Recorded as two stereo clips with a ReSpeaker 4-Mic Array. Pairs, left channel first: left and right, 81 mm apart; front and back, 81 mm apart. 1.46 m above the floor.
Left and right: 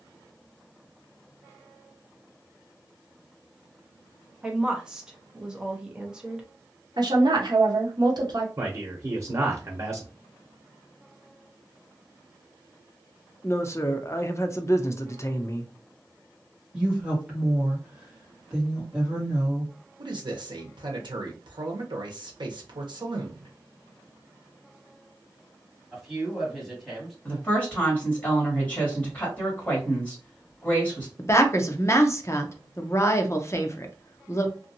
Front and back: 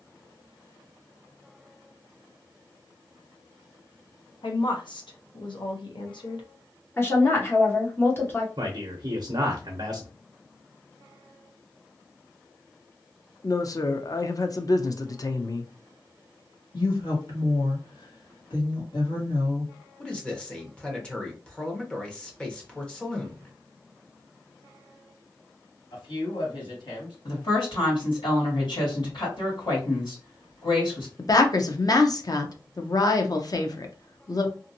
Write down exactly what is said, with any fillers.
I must, was all he answered. I shall not, however, multiply... My dear, he is not ambassador. No, sir, I have had some business to detain me. You've helped more than you'll ever know. What is this, a planetary parliament or a spaceport saloon? A few of his attempts. For the first time since Eleanor had chosen to cut their acquaintance, Grace was... The backers of Mascot, the rival favorite, looked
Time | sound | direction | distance
4.4 | a woman speaking | 10° right | 0.8 m
7.0 | a woman speaking | 60° right | 1.0 m
8.6 | a man speaking | 145° right | 0.6 m
13.4 | a man speaking | 40° left | 0.5 m
16.7 | a woman speaking | 15° right | 1.3 m
20.0 | a man speaking | 80° right | 0.9 m
25.9 | a man speaking | straight ahead | 2 m
27.2 | a woman speaking | 15° left | 1.7 m
31.2 | a woman speaking | 35° left | 0.6 m